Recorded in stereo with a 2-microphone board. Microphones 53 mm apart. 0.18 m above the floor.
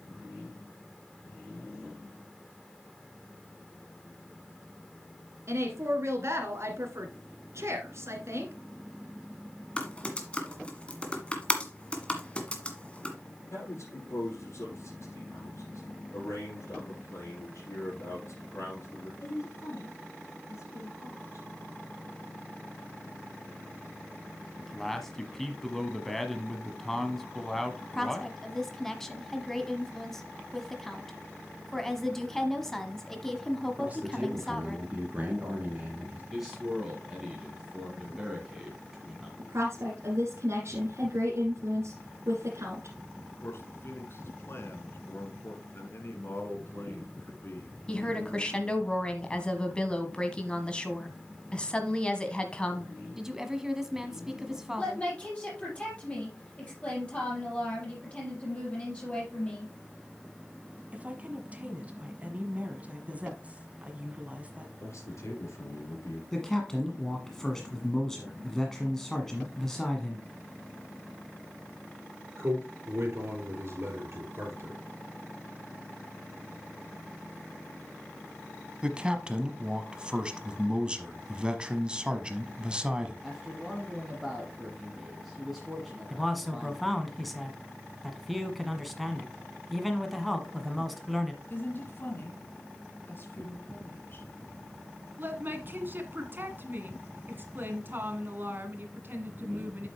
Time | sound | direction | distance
5.5 | a woman speaking | 55° right (ahead or behind) | 2 m
9.8 | typing on a keyboard | 25° left (ahead or behind) | 1.6 m
13.5 | a man speaking | 60° left (ahead or behind) | 5 m
19.2 | a woman speaking | 75° left (ahead or behind) | 5.5 m
24.6 | a man speaking | 5° left (ahead or behind) | 1.1 m
27.8 | a woman speaking | 5° left (ahead or behind) | 1.2 m
33.8 | a man speaking | 25° right (ahead or behind) | 2 m
36.3 | a man speaking | 5° right (ahead or behind) | 1.7 m
39.4 | a woman speaking | 60° right (ahead or behind) | 2.5 m
43.4 | a man speaking | 50° left (ahead or behind) | 1.8 m
47.9 | a woman speaking | 20° left (ahead or behind) | 1.3 m
53.2 | a woman speaking | 10° right (ahead or behind) | 1.2 m
54.8 | a woman speaking | 25° left (ahead or behind) | 5.5 m
60.9 | a woman speaking | 25° right (ahead or behind) | 1.5 m
64.8 | a man speaking | 65° left (ahead or behind) | 4 m
66.3 | a man speaking | 10° left (ahead or behind) | 1.3 m
72.4 | a man speaking | 45° right (ahead or behind) | 3.5 m
78.8 | a man speaking | 15° right (ahead or behind) | 1.0 m
83.2 | a man speaking | centre (ahead or behind) | 1.4 m
86.1 | a man speaking | centre (ahead or behind) | 1.4 m
91.5 | a woman speaking | 40° left (ahead or behind) | 2.5 m
95.2 | a woman speaking | 40° right (ahead or behind) | 1.6 m